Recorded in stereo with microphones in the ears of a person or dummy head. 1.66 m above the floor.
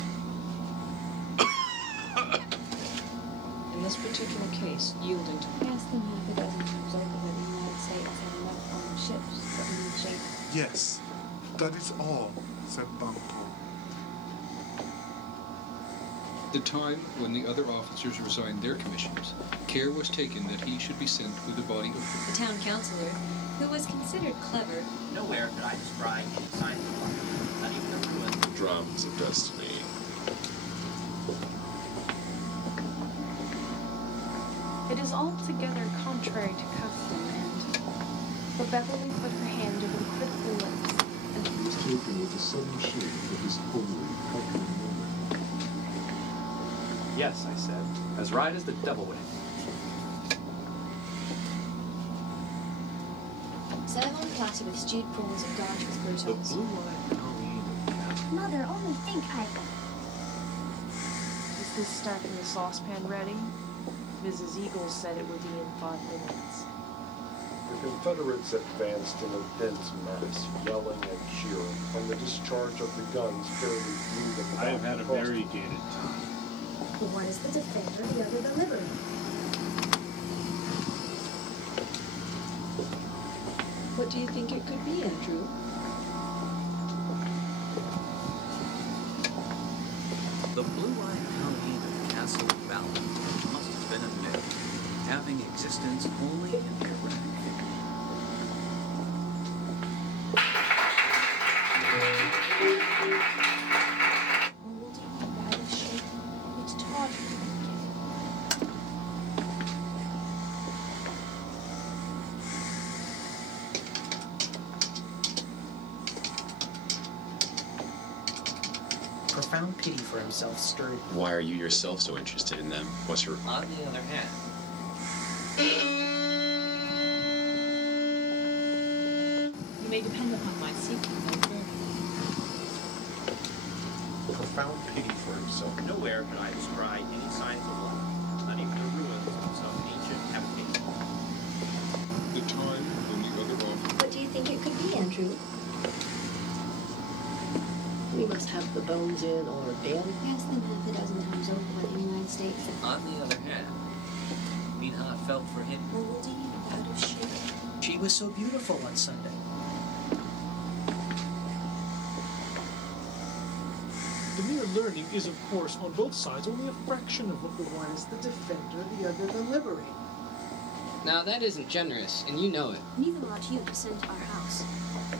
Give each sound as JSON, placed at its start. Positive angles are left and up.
{"t": 1.4, "sound": "a cough", "side_deg": -75, "distance_m": 0.5}
{"t": 3.7, "sound": "a woman speaking", "side_deg": 30, "distance_m": 1.0}
{"t": 5.6, "sound": "a woman speaking", "side_deg": -30, "distance_m": 0.6}
{"t": 10.5, "sound": "a man speaking", "side_deg": 75, "distance_m": 0.6}
{"t": 16.5, "sound": "a man speaking", "side_deg": 55, "distance_m": 0.8}
{"t": 22.3, "sound": "a woman speaking", "side_deg": 60, "distance_m": 1.0}
{"t": 25.1, "sound": "a man speaking", "side_deg": -15, "distance_m": 1.6}
{"t": 28.4, "sound": "a man speaking", "side_deg": -65, "distance_m": 1.1}
{"t": 34.9, "sound": "a woman speaking", "side_deg": 10, "distance_m": 0.8}
{"t": 41.5, "sound": "a man speaking", "side_deg": 20, "distance_m": 1.4}
{"t": 47.1, "sound": "a man speaking", "side_deg": 15, "distance_m": 0.7}
{"t": 53.9, "sound": "a woman speaking", "side_deg": -25, "distance_m": 0.9}
{"t": 56.2, "sound": "a man speaking", "side_deg": 0, "distance_m": 0.9}
{"t": 58.3, "sound": "a woman speaking", "side_deg": -5, "distance_m": 1.8}
{"t": 61.6, "sound": "a woman speaking", "side_deg": 0, "distance_m": 0.5}
{"t": 67.7, "sound": "a man speaking", "side_deg": -5, "distance_m": 1.6}
{"t": 74.6, "sound": "a man speaking", "side_deg": 10, "distance_m": 0.6}
{"t": 77.0, "sound": "a woman speaking", "side_deg": 85, "distance_m": 1.0}
{"t": 84.0, "sound": "a woman speaking", "side_deg": 35, "distance_m": 0.6}
{"t": 90.5, "sound": "a man speaking", "side_deg": -55, "distance_m": 0.6}
{"t": 96.5, "sound": "a cowbell", "side_deg": -15, "distance_m": 1.5}
{"t": 100.4, "sound": "a clap", "side_deg": 10, "distance_m": 1.4}
{"t": 104.6, "sound": "a woman speaking", "side_deg": -20, "distance_m": 1.4}
{"t": 108.5, "sound": "typing on a keyboard", "side_deg": 0, "distance_m": 1.7}
{"t": 113.7, "sound": "typing on a keyboard", "side_deg": -45, "distance_m": 1.3}
{"t": 119.3, "sound": "a man speaking", "side_deg": 60, "distance_m": 1.0}
{"t": 121.1, "sound": "a man speaking", "side_deg": 5, "distance_m": 0.9}
{"t": 123.5, "sound": "a man speaking", "side_deg": 10, "distance_m": 1.6}
{"t": 125.6, "sound": "a violin", "side_deg": 70, "distance_m": 1.3}
{"t": 129.8, "sound": "a woman speaking", "side_deg": 45, "distance_m": 0.7}
{"t": 134.3, "sound": "a man speaking", "side_deg": -15, "distance_m": 1.5}
{"t": 135.8, "sound": "a man speaking", "side_deg": 80, "distance_m": 0.8}
{"t": 142.3, "sound": "a man speaking", "side_deg": 65, "distance_m": 0.8}
{"t": 144.0, "sound": "a woman speaking", "side_deg": -40, "distance_m": 1.3}
{"t": 148.1, "sound": "a woman speaking", "side_deg": -5, "distance_m": 0.9}
{"t": 150.2, "sound": "a woman speaking", "side_deg": 55, "distance_m": 1.0}
{"t": 152.8, "sound": "a man speaking", "side_deg": -75, "distance_m": 1.1}
{"t": 155.9, "sound": "a woman speaking", "side_deg": -75, "distance_m": 0.9}
{"t": 157.8, "sound": "a man speaking", "side_deg": 65, "distance_m": 0.9}
{"t": 164.3, "sound": "a man speaking", "side_deg": 30, "distance_m": 0.6}
{"t": 167.6, "sound": "a woman speaking", "side_deg": -10, "distance_m": 1.3}
{"t": 171.0, "sound": "a man speaking", "side_deg": 30, "distance_m": 0.7}
{"t": 173.0, "sound": "a woman speaking", "side_deg": -75, "distance_m": 0.6}